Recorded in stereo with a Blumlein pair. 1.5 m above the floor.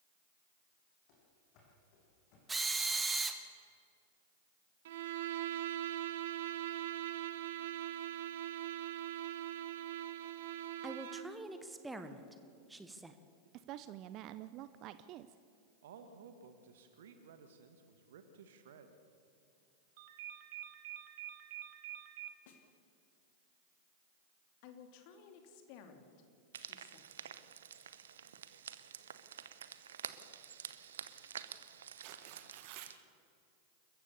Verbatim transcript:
I will try an experiment, she said. Especially a man with luck like his. All hope of discreet reticence was ripped to shreds. I will try an experiment, she said.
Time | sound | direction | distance
1.1 | running footsteps | 45° left | 6 m
2.5 | a drill | 10° right | 1.6 m
4.8 | a violin | 55° right | 1.2 m
10.8 | a woman speaking | 5° right | 1.5 m
13.5 | a woman speaking | 40° right | 0.7 m
15.8 | a man speaking | 60° right | 1.7 m
20.0 | a ringtone | 50° right | 1.5 m
22.5 | a snare drum | 55° left | 2.5 m
24.6 | a woman speaking | 45° left | 2.5 m
26.5 | frying | 65° right | 0.9 m
32.0 | tearing paper | 45° right | 1.5 m